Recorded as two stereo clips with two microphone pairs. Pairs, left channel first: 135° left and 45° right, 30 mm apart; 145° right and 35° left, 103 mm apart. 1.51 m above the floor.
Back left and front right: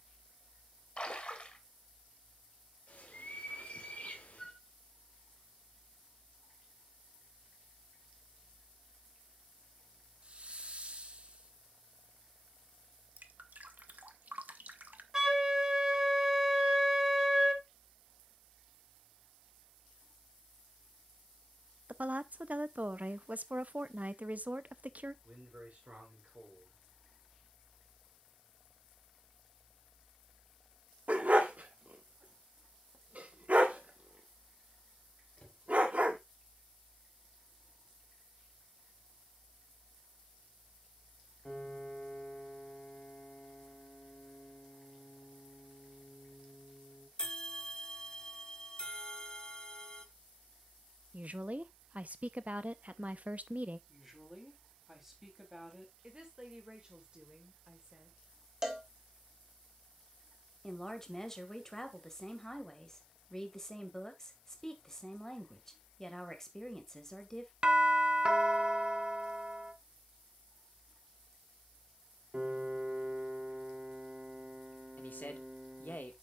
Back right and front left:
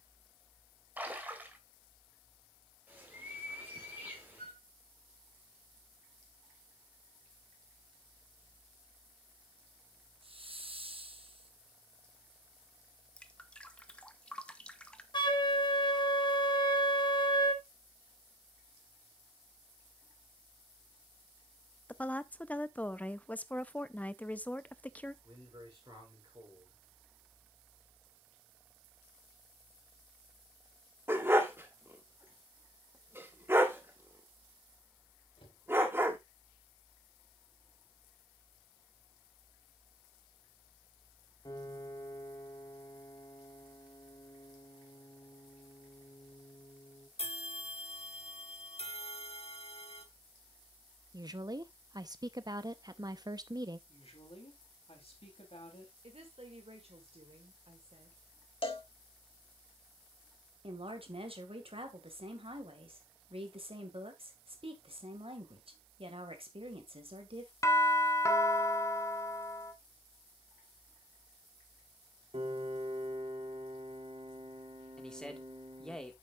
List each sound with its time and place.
1.0 s a splash: 100° left, 1.6 m
2.9 s a bird: 105° left, 2.5 m
4.4 s a flute: 145° right, 2 m
10.2 s a hiss: 5° left, 0.8 m
13.2 s dripping: 65° right, 0.9 m
15.1 s a flute: 115° right, 1.2 m
21.9 s a woman speaking: 70° right, 0.6 m
25.2 s a man speaking: 20° right, 5 m
31.1 s a dog barking: 30° right, 1.6 m
35.4 s a cupboard door: 175° right, 3.5 m
41.5 s a piano: 165° right, 1.7 m
47.2 s a bell: 160° right, 1.5 m
51.1 s a woman speaking: 15° right, 0.7 m
53.9 s a woman speaking: 125° right, 3 m
56.0 s a woman speaking: 15° left, 1.6 m
58.6 s a cowbell: 115° right, 1.9 m
60.6 s a woman speaking: 60° left, 1.8 m
67.6 s a doorbell: 95° right, 1.1 m
72.3 s a piano: 15° left, 1.3 m
75.0 s a man speaking: 130° left, 1.7 m